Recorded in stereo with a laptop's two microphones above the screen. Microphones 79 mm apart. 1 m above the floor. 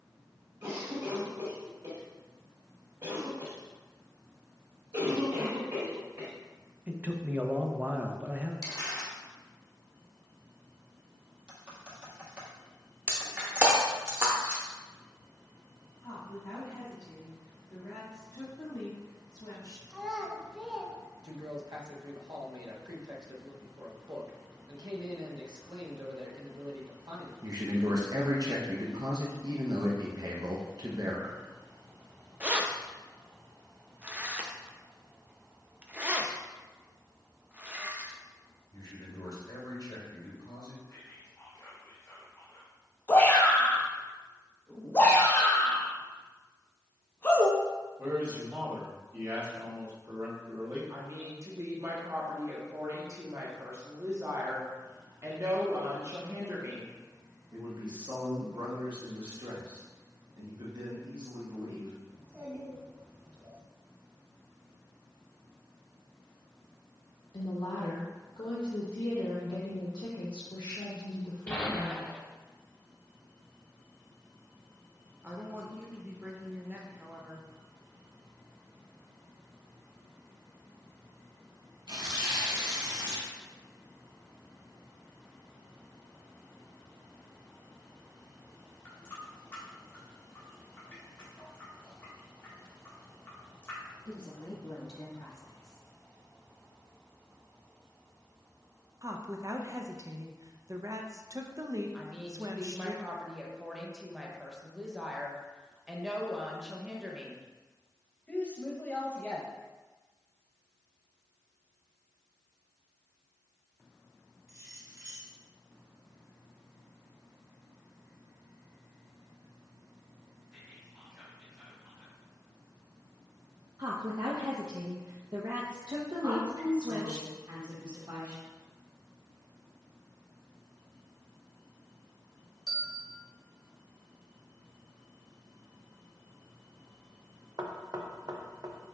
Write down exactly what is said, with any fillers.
It took me a long while, but I have... Ah, without hesitating, the rats took the leap, swam... Two girls passing through the hall made a pretext of looking for a book, and came in and exclaimed over their inability to find it. You should endorse every check you deposit, even though it be payable to bearer. You should endorse every check you deposit. Where is your mother? He asked almost peremptorily. I mean to leave my property according to my personal desire, and no one shall hinder me. They would be sullen brothers in distress, and you could then easily believe. And the latter, going to the theater and getting the tickets, were shoved into the footlight. I don't want you to be breaking your neck, however. It was a late blow to their prospects. Up without hesitating, the rats took the leap. I mean to leave my property according to my personal desire, and no one shall hinder me. Who's smoothly all together? Hop, without hesitating, the rats took the leap and swam, answered Mister Fire.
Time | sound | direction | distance
0.6 | a cough | 65° right (ahead or behind) | 1.7 m
6.9 | a man speaking | 20° right (ahead or behind) | 0.7 m
8.6 | crumpling | 60° left (ahead or behind) | 1.3 m
11.5 | typing on a keyboard | 15° right (ahead or behind) | 1.7 m
13.1 | breaking glass | 25° right (ahead or behind) | 0.8 m
16.0 | a woman speaking | 55° left (ahead or behind) | 1.6 m
19.9 | a child speaking | 10° right (ahead or behind) | 1.0 m
21.2 | a man speaking | 60° right (ahead or behind) | 0.7 m
27.4 | a man speaking | 60° right (ahead or behind) | 0.7 m
32.4 | keys jangling | 20° right (ahead or behind) | 0.5 m
38.7 | a man speaking | 65° left (ahead or behind) | 2 m
40.9 | whispering | 35° left (ahead or behind) | 0.6 m
43.1 | a shout | 25° left (ahead or behind) | 1.2 m
48.0 | a man speaking | 65° right (ahead or behind) | 1.2 m
50.9 | a woman speaking | 40° right (ahead or behind) | 1.0 m
57.5 | a man speaking | 65° right (ahead or behind) | 1.4 m
62.1 | a child speaking | 30° right (ahead or behind) | 2.0 m
67.3 | a woman speaking | 75° left (ahead or behind) | 0.8 m
71.5 | a gunshot | 15° left (ahead or behind) | 1.7 m
75.2 | a woman speaking | 20° right (ahead or behind) | 0.7 m
81.9 | tearing paper | 60° right (ahead or behind) | 0.9 m
88.8 | a running tap | 25° left (ahead or behind) | 1.6 m
94.0 | a woman speaking | 55° left (ahead or behind) | 1.4 m
99.0 | a woman speaking | 45° right (ahead or behind) | 0.5 m
101.9 | a woman speaking | 5° right (ahead or behind) | 0.7 m
108.3 | a woman speaking | 20° left (ahead or behind) | 0.8 m
114.5 | keys jangling | 40° right (ahead or behind) | 1.1 m
120.5 | whispering | 10° right (ahead or behind) | 2 m
123.8 | a woman speaking | 50° right (ahead or behind) | 0.7 m
126.2 | a woman speaking | 60° right (ahead or behind) | 1.5 m
132.7 | a bell | 5° left (ahead or behind) | 1.4 m
137.6 | knocking | 60° right (ahead or behind) | 0.5 m